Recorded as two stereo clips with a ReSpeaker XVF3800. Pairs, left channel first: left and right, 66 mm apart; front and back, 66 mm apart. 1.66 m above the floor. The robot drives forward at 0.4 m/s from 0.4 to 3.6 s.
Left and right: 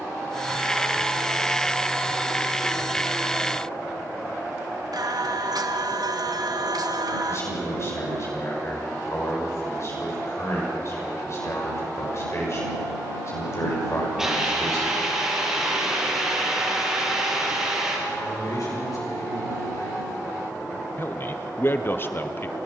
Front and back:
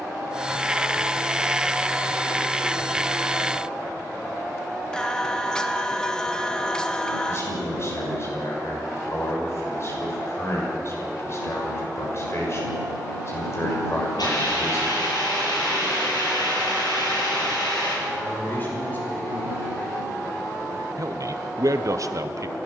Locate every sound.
4.9 s singing: 80° right, 1.2 m
7.3 s a man speaking: 50° left, 6.5 m
14.2 s a hiss: 5° right, 8 m
18.1 s a man speaking: 60° left, 6 m
21.0 s a man speaking: 145° left, 0.9 m